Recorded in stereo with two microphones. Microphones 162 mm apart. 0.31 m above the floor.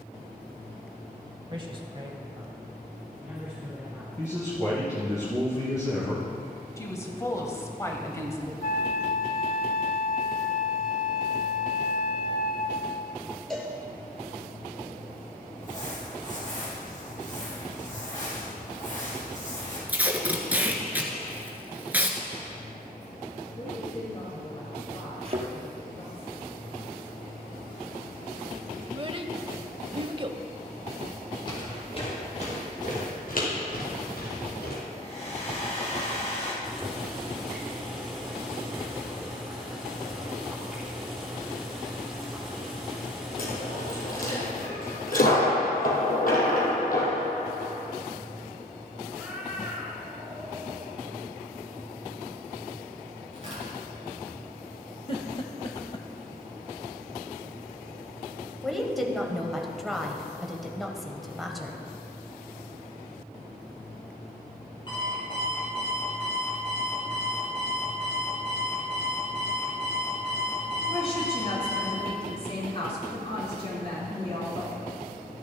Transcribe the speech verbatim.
He's as white and as wolfy as ever. She was full of spite against him. William did not know how to drive, but it did not seem to matter. Why should she not spend the week in the same house with an honest young man whom we all love?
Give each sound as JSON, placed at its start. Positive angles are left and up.
{"t": 1.5, "sound": "a man speaking", "side_deg": -30, "distance_m": 1.3}
{"t": 4.2, "sound": "a man speaking", "side_deg": 20, "distance_m": 2.5}
{"t": 6.8, "sound": "a woman speaking", "side_deg": 20, "distance_m": 1.4}
{"t": 8.6, "sound": "a flute", "side_deg": 70, "distance_m": 0.6}
{"t": 13.5, "sound": "a cowbell", "side_deg": 5, "distance_m": 2.0}
{"t": 15.6, "sound": "crumpling", "side_deg": 50, "distance_m": 4.5}
{"t": 19.9, "sound": "tape being pulled", "side_deg": -10, "distance_m": 1.3}
{"t": 23.6, "sound": "a woman speaking", "side_deg": 35, "distance_m": 1.6}
{"t": 25.2, "sound": "a thud", "side_deg": -40, "distance_m": 1.4}
{"t": 28.8, "sound": "a child speaking", "side_deg": -35, "distance_m": 0.6}
{"t": 31.5, "sound": "footsteps", "side_deg": 30, "distance_m": 3.5}
{"t": 35.0, "sound": "a hair dryer", "side_deg": 40, "distance_m": 3.0}
{"t": 36.6, "sound": "boiling", "side_deg": 0, "distance_m": 3.5}
{"t": 43.4, "sound": "a dropped coin", "side_deg": 60, "distance_m": 3.0}
{"t": 49.1, "sound": "a cat meowing", "side_deg": -5, "distance_m": 2.5}
{"t": 53.3, "sound": "tearing paper", "side_deg": 40, "distance_m": 4.5}
{"t": 55.1, "sound": "a giggle", "side_deg": 35, "distance_m": 0.8}
{"t": 58.6, "sound": "a woman speaking", "side_deg": 0, "distance_m": 1.2}
{"t": 64.9, "sound": "an alarm clock", "side_deg": 30, "distance_m": 4.0}
{"t": 70.9, "sound": "a woman speaking", "side_deg": 35, "distance_m": 3.5}